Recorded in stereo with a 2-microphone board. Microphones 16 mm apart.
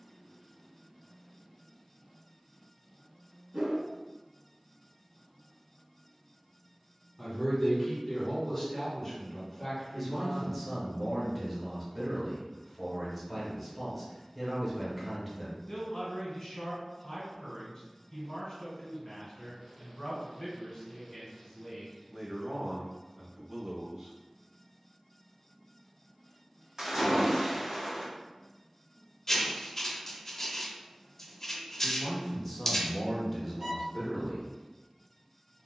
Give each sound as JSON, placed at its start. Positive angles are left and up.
{"t": 3.5, "sound": "a whoosh", "side_deg": -75, "distance_m": 1.0}
{"t": 7.2, "sound": "a man speaking", "side_deg": 20, "distance_m": 1.4}
{"t": 9.9, "sound": "a man speaking", "side_deg": 0, "distance_m": 1.0}
{"t": 15.7, "sound": "a man speaking", "side_deg": 30, "distance_m": 1.6}
{"t": 22.1, "sound": "a man speaking", "side_deg": -35, "distance_m": 1.7}
{"t": 26.8, "sound": "a splash", "side_deg": -35, "distance_m": 1.8}
{"t": 29.3, "sound": "writing", "side_deg": 20, "distance_m": 0.5}
{"t": 31.8, "sound": "a man speaking", "side_deg": 5, "distance_m": 0.8}
{"t": 33.6, "sound": "a violin", "side_deg": -30, "distance_m": 1.6}